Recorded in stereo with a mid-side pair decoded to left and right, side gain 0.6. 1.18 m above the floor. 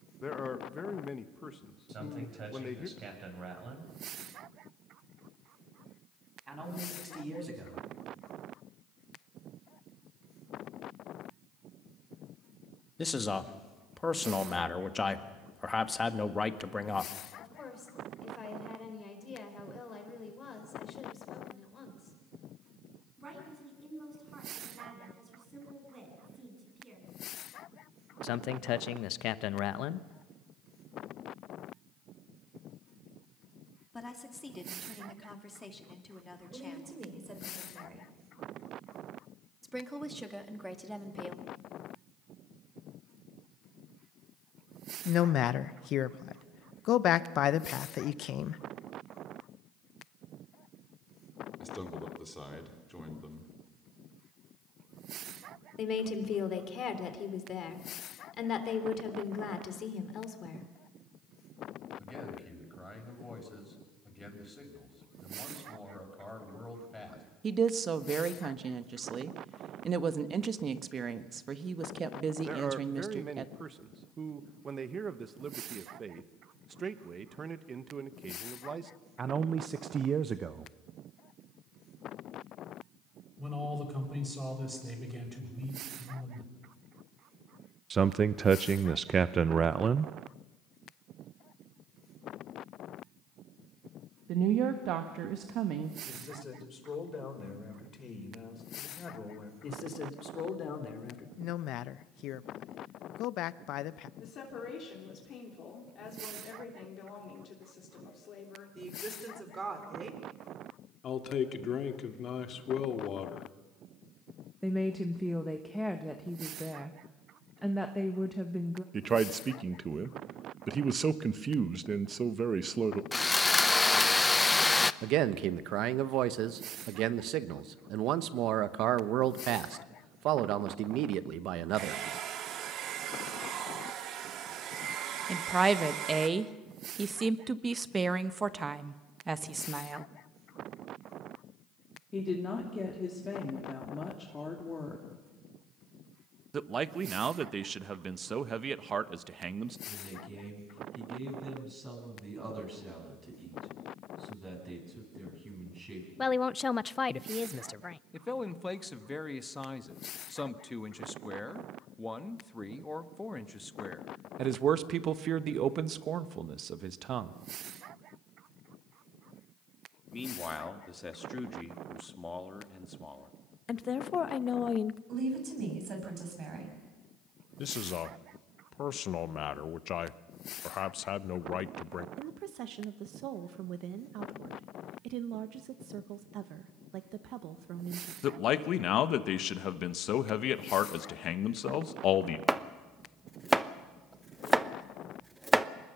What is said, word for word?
There are very many persons. Something touching when they this Captain Rattlin? And only sixty years ago. This is a personal matter which I perhaps have no right to bring up. Of course, if I had had any idea how ill I really was, I should have spoken at once. Right into the inmost heart of Madam as her simple wit seemed to pierce. Something touching this Captain Rattlin? But I succeeded in turning the conversation into another channel. To me, said Princess Mary. Sprinkle with sugar and grated lemon peel. No matter, he replied. Go back by the path that you came. I stumbled up the side, joined them. They made him feel they cared that he was there, and that they would have been glad to see him elsewhere. Again came the crying of voices, again the signals, and once more a car whirled past. He did so very conscientiously, and it was an interesting experience, for he was kept busy there answering Mister There are very many persons who, when they hear of this liberty of faith, straightway turn it into an occasion of license. And only sixty years ago. When all the company saw this, they began to weep. Something touching this Captain Rattlin? The New York doctor is coming. The assistant strolled down there after tea and asked the Admiral where. The assistant strolled down there after. No matter, he replied. Go back by the path. The separation was painful, as was everything belonging to the system of slavery. The existence of God, eh? I'll take a drink of nice well water. They made him feel they cared that he was there, and that they would have been good. They tried speaking to him, but he was so confused and so very slow to... Again came the crying of voices, again the signals, and once more a car whirled past, followed almost immediately by another. In private, eh? He seemed to be sparing for time, as he smiled. He did not get his fame without much hard work. Is it likely now that they should have been so heavy at heart as to hang themselves? When they came, he gave them some of the other salad to eat, so that they took their human shape. Well, he won't show much fight if he is Mister Frank. They fell in flakes of various sizes, some two inches square, one, three, or four inches square. At his worst, people feared the open scornfulness of his tongue. Meanwhile, the sastrugi grew smaller and smaller. And therefore I know I... Leave it to me, said Princess Mary. This is a personal matter which I perhaps have no right to bring. In the procession of the soul from within outward, it enlarges its circles ever, like the pebble thrown into... Is it likely now that they should have been so heavy at heart as to hang themselves? All the...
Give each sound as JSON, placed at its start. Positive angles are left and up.
{"t": 0.2, "sound": "a man speaking", "azimuth_deg": 25, "distance_m": 1.3}
{"t": 1.9, "sound": "a man speaking", "azimuth_deg": -45, "distance_m": 7.0}
{"t": 6.5, "sound": "a man speaking", "azimuth_deg": -25, "distance_m": 10.0}
{"t": 13.0, "sound": "a man speaking", "azimuth_deg": 20, "distance_m": 1.7}
{"t": 17.4, "sound": "a woman speaking", "azimuth_deg": 30, "distance_m": 4.5}
{"t": 23.2, "sound": "a woman speaking", "azimuth_deg": -30, "distance_m": 9.0}
{"t": 28.2, "sound": "a man speaking", "azimuth_deg": 70, "distance_m": 0.9}
{"t": 33.9, "sound": "a woman speaking", "azimuth_deg": 15, "distance_m": 3.0}
{"t": 36.5, "sound": "a woman speaking", "azimuth_deg": -30, "distance_m": 5.5}
{"t": 39.6, "sound": "a woman speaking", "azimuth_deg": -5, "distance_m": 2.5}
{"t": 45.0, "sound": "a man speaking", "azimuth_deg": 55, "distance_m": 0.9}
{"t": 51.6, "sound": "a man speaking", "azimuth_deg": 5, "distance_m": 3.0}
{"t": 55.8, "sound": "a woman speaking", "azimuth_deg": 50, "distance_m": 3.0}
{"t": 62.0, "sound": "a man speaking", "azimuth_deg": 10, "distance_m": 6.0}
{"t": 67.4, "sound": "a woman speaking", "azimuth_deg": -40, "distance_m": 1.2}
{"t": 72.5, "sound": "a man speaking", "azimuth_deg": -35, "distance_m": 1.1}
{"t": 79.2, "sound": "a man speaking", "azimuth_deg": -35, "distance_m": 0.8}
{"t": 83.4, "sound": "a man speaking", "azimuth_deg": -5, "distance_m": 7.0}
{"t": 87.9, "sound": "a man speaking", "azimuth_deg": -35, "distance_m": 0.5}
{"t": 94.3, "sound": "a woman speaking", "azimuth_deg": -60, "distance_m": 1.4}
{"t": 96.0, "sound": "a man speaking", "azimuth_deg": 35, "distance_m": 5.5}
{"t": 99.6, "sound": "a man speaking", "azimuth_deg": 45, "distance_m": 3.5}
{"t": 101.4, "sound": "a man speaking", "azimuth_deg": 65, "distance_m": 0.7}
{"t": 104.2, "sound": "a woman speaking", "azimuth_deg": 50, "distance_m": 3.5}
{"t": 108.8, "sound": "a woman speaking", "azimuth_deg": -25, "distance_m": 4.5}
{"t": 111.0, "sound": "a man speaking", "azimuth_deg": 45, "distance_m": 2.0}
{"t": 114.6, "sound": "a woman speaking", "azimuth_deg": 0, "distance_m": 1.4}
{"t": 118.9, "sound": "a man speaking", "azimuth_deg": -35, "distance_m": 1.1}
{"t": 123.1, "sound": "sawing", "azimuth_deg": 15, "distance_m": 0.6}
{"t": 125.0, "sound": "a man speaking", "azimuth_deg": -65, "distance_m": 1.1}
{"t": 131.8, "sound": "a hair dryer", "azimuth_deg": -60, "distance_m": 1.7}
{"t": 135.3, "sound": "a woman speaking", "azimuth_deg": -25, "distance_m": 1.1}
{"t": 142.1, "sound": "a woman speaking", "azimuth_deg": 25, "distance_m": 2.5}
{"t": 146.5, "sound": "a man speaking", "azimuth_deg": -35, "distance_m": 0.9}
{"t": 149.9, "sound": "a man speaking", "azimuth_deg": -25, "distance_m": 8.0}
{"t": 156.2, "sound": "a woman speaking", "azimuth_deg": 25, "distance_m": 0.5}
{"t": 158.1, "sound": "a man speaking", "azimuth_deg": 15, "distance_m": 1.2}
{"t": 164.4, "sound": "a man speaking", "azimuth_deg": -50, "distance_m": 1.1}
{"t": 170.1, "sound": "a man speaking", "azimuth_deg": 20, "distance_m": 1.9}
{"t": 173.7, "sound": "a woman speaking", "azimuth_deg": 35, "distance_m": 0.9}
{"t": 175.1, "sound": "a woman speaking", "azimuth_deg": -50, "distance_m": 6.5}
{"t": 177.6, "sound": "a man speaking", "azimuth_deg": 55, "distance_m": 0.7}
{"t": 182.2, "sound": "a woman speaking", "azimuth_deg": -65, "distance_m": 1.0}
{"t": 188.2, "sound": "a man speaking", "azimuth_deg": 55, "distance_m": 1.2}
{"t": 192.5, "sound": "chopping", "azimuth_deg": -5, "distance_m": 0.8}